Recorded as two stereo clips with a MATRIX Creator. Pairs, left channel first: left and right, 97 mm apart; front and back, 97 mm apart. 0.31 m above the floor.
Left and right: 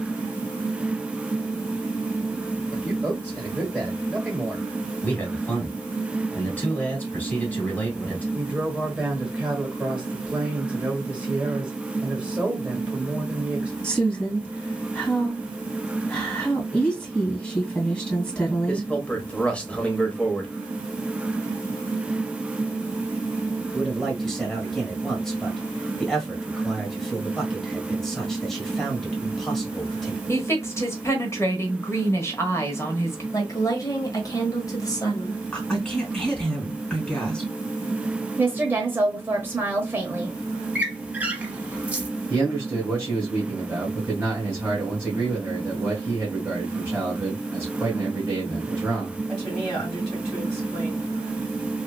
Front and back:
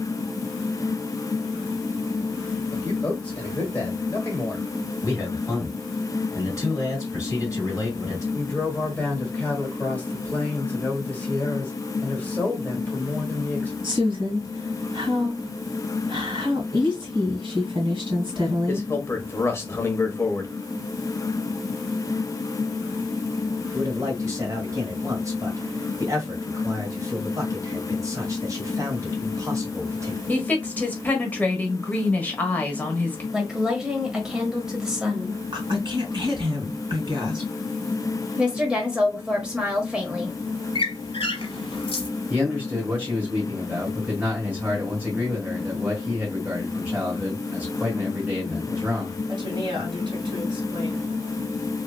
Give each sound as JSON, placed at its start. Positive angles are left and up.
{"t": 2.7, "sound": "a man speaking", "azimuth_deg": -40, "distance_m": 1.5}
{"t": 5.0, "sound": "a man speaking", "azimuth_deg": 25, "distance_m": 1.8}
{"t": 8.3, "sound": "a woman speaking", "azimuth_deg": -35, "distance_m": 1.5}
{"t": 13.8, "sound": "a woman speaking", "azimuth_deg": 170, "distance_m": 2.0}
{"t": 18.7, "sound": "a man speaking", "azimuth_deg": 25, "distance_m": 0.9}
{"t": 23.7, "sound": "a man speaking", "azimuth_deg": 175, "distance_m": 1.4}
{"t": 30.3, "sound": "a woman speaking", "azimuth_deg": 60, "distance_m": 1.1}
{"t": 33.3, "sound": "a woman speaking", "azimuth_deg": 100, "distance_m": 1.3}
{"t": 35.5, "sound": "a woman speaking", "azimuth_deg": 170, "distance_m": 2.5}
{"t": 38.4, "sound": "a woman speaking", "azimuth_deg": -115, "distance_m": 0.9}
{"t": 40.8, "sound": "a squeak", "azimuth_deg": -15, "distance_m": 0.8}
{"t": 42.3, "sound": "a man speaking", "azimuth_deg": -125, "distance_m": 1.4}
{"t": 49.3, "sound": "a woman speaking", "azimuth_deg": 180, "distance_m": 1.8}